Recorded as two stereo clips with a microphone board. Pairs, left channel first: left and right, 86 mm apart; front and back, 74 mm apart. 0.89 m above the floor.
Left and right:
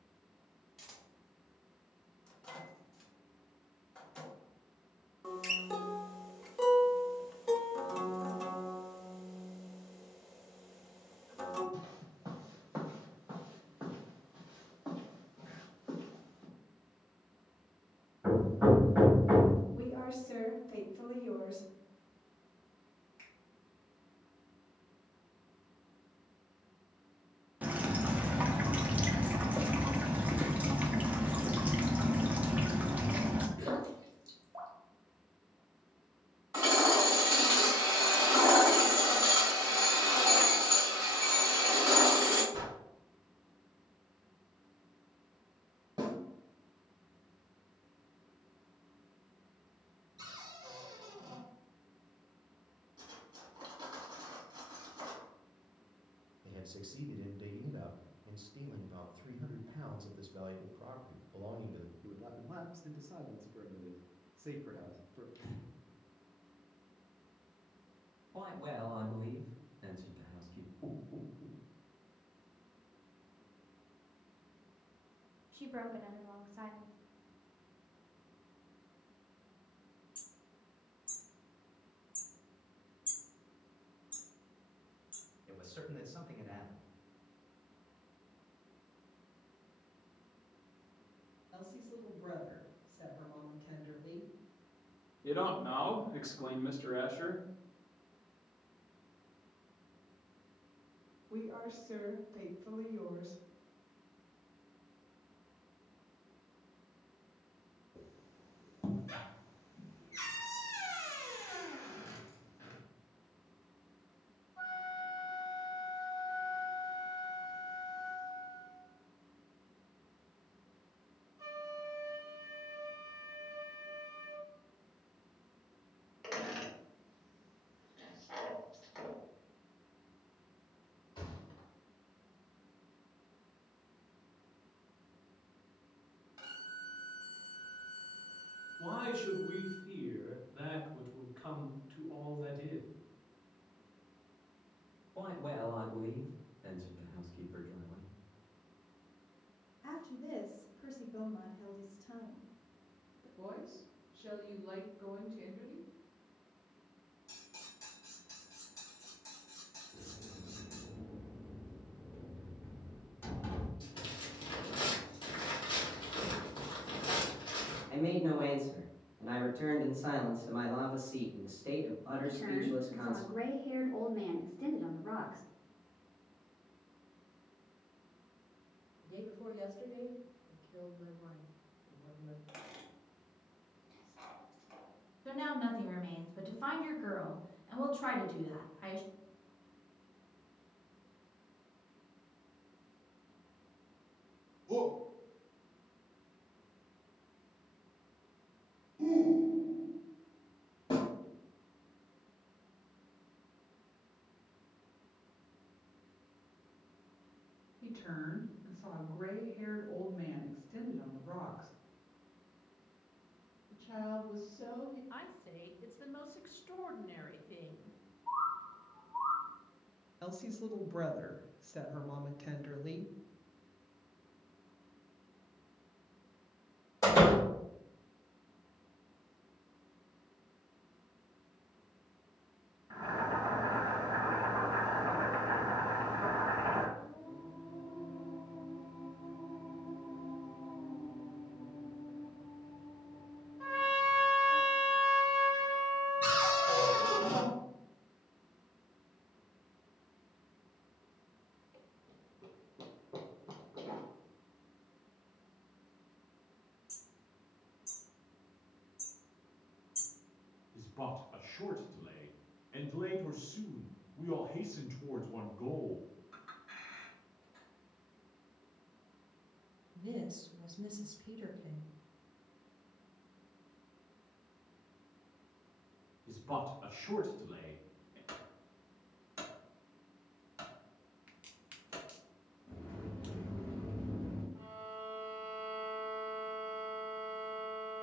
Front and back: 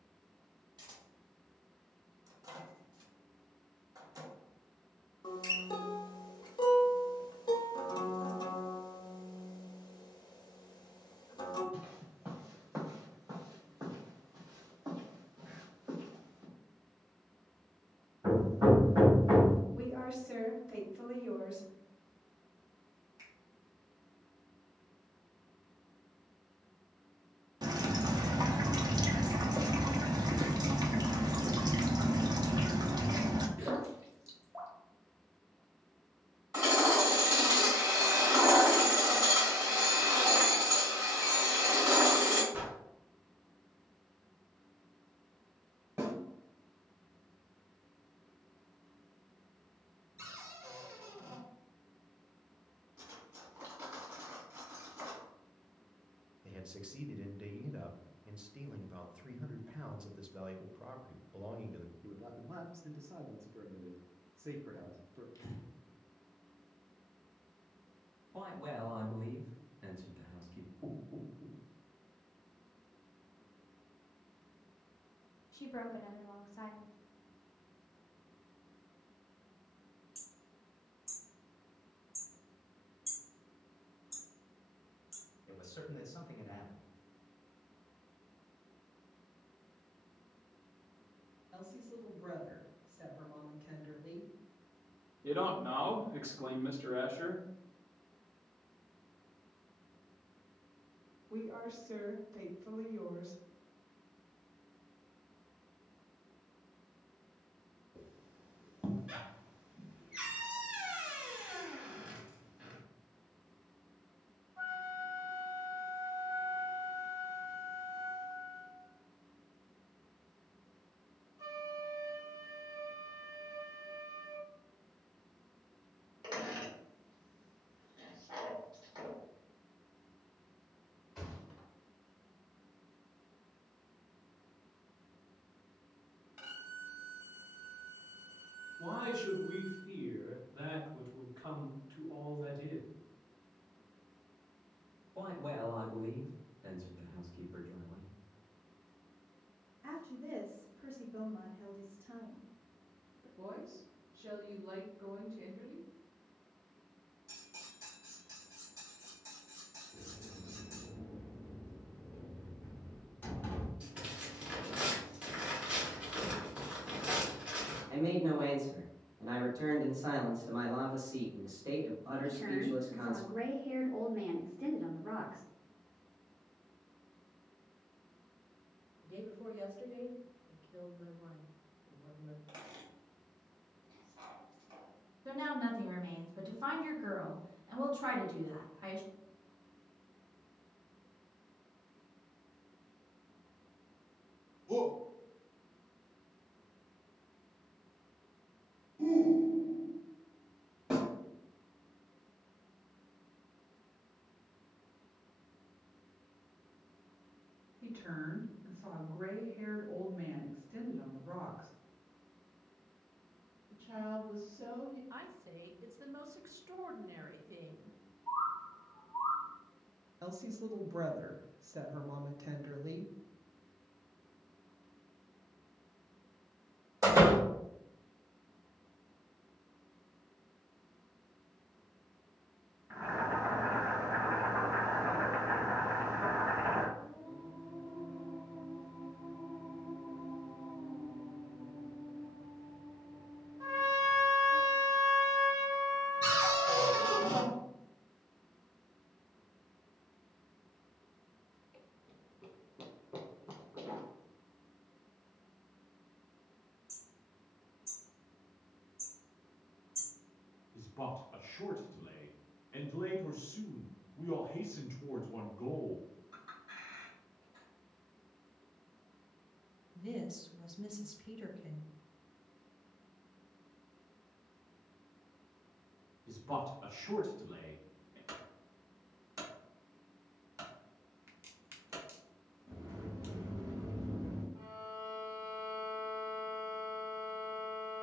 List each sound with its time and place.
0.8 s a camera shutter: straight behind, 1.2 m
2.3 s a microwave: 165° left, 0.8 m
5.2 s a guitar: straight ahead, 0.6 m
11.7 s footsteps: 115° right, 1.4 m; by 16.4 s 170° left, 3 m
15.4 s whispering: 130° left, 0.5 m
18.2 s hammering: 160° right, 1.6 m
19.8 s a woman speaking: 110° left, 1.8 m
23.2 s a finger snap: 150° left, 1.9 m
27.6 s dripping: 160° right, 0.5 m
33.6 s a splash: 135° right, 1.2 m
36.5 s hammering: 145° right, 1.9 m
42.5 s a whoosh: 125° right, 1.5 m
46.0 s a snare drum: 125° right, 1.3 m
50.2 s a cupboard door: 125° right, 0.7 m
53.0 s cutlery clinking: 125° right, 1.5 m
56.4 s a man speaking: 105° right, 0.6 m
62.0 s a man speaking: 145° right, 0.6 m
65.3 s breathing: 40° left, 0.7 m
68.3 s a man speaking: 120° right, 1.2 m
70.8 s knocking: 135° left, 1.3 m
75.5 s a woman speaking: 30° right, 0.7 m
80.2 s hammering: 90° left, 0.8 m
85.5 s a man speaking: 20° right, 0.7 m
91.5 s a woman speaking: 110° left, 1.7 m
95.2 s a man speaking: 135° left, 1.4 m
101.3 s a woman speaking: 140° right, 1.6 m
108.0 s a squeak: 120° left, 0.8 m
114.6 s a flute: 130° left, 0.9 m
121.4 s a flute: 140° right, 0.6 m
126.2 s a squeak: straight behind, 1.2 m
131.2 s a thud: 95° left, 1.1 m
136.4 s a violin: 125° right, 1.1 m
138.8 s a man speaking: 165° right, 1.6 m
145.2 s a man speaking: 160° left, 1.7 m
149.8 s a woman speaking: 130° left, 1.0 m
153.4 s a woman speaking: 165° right, 0.7 m
157.3 s cutlery clinking: 140° left, 1.4 m
159.9 s a sliding door: 45° left, 1.0 m
163.8 s tearing paper: 105° left, 1.2 m
167.9 s a man speaking: 150° right, 1.1 m
172.2 s a woman speaking: 135° left, 1.1 m
179.0 s a woman speaking: 125° left, 1.4 m
182.5 s a squeak: 175° right, 1.0 m
185.2 s a woman speaking: 165° left, 1.4 m
194.7 s a shout: 135° right, 1.4 m
199.0 s a shout: 155° right, 0.7 m
200.9 s a snare drum: 105° left, 1.8 m
207.8 s a woman speaking: 130° left, 1.5 m
213.7 s a woman speaking: 130° left, 1.9 m
215.1 s a woman speaking: 150° left, 0.5 m
218.3 s a bird: 20° left, 0.9 m
220.2 s a woman speaking: 175° left, 0.5 m
227.0 s a door slam: 145° left, 1.7 m
232.9 s boiling: 130° right, 1.5 m
237.0 s singing: 125° left, 1.2 m
243.6 s a trumpet: 170° right, 0.9 m
246.2 s a cupboard door: 160° left, 1.4 m
251.7 s running footsteps: 80° right, 1.0 m; by 254.1 s 130° right, 1.8 m
256.9 s hammering: 140° left, 1.9 m
260.7 s a man speaking: 40° left, 0.7 m
266.3 s a clink: straight behind, 2.0 m
269.9 s a woman speaking: 100° right, 0.7 m
276.3 s a man speaking: 150° right, 1.4 m
278.3 s a clunk: 145° right, 1.2 m
281.3 s a crack: 155° right, 0.7 m
282.7 s a sliding door: 160° left, 1.2 m
284.6 s a violin: 160° right, 0.7 m